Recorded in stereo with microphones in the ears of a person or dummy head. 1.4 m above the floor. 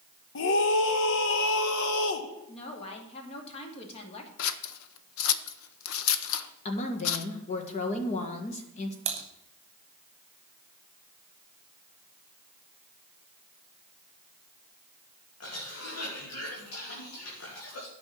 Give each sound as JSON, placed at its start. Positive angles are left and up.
{"t": 0.3, "sound": "a scream", "side_deg": 70, "distance_m": 1.5}
{"t": 2.5, "sound": "a woman speaking", "side_deg": 35, "distance_m": 2.5}
{"t": 4.4, "sound": "scissors", "side_deg": 80, "distance_m": 0.7}
{"t": 6.7, "sound": "a woman speaking", "side_deg": 35, "distance_m": 1.6}
{"t": 9.1, "sound": "typing on a keyboard", "side_deg": -30, "distance_m": 1.1}
{"t": 15.4, "sound": "a cough", "side_deg": 85, "distance_m": 2.0}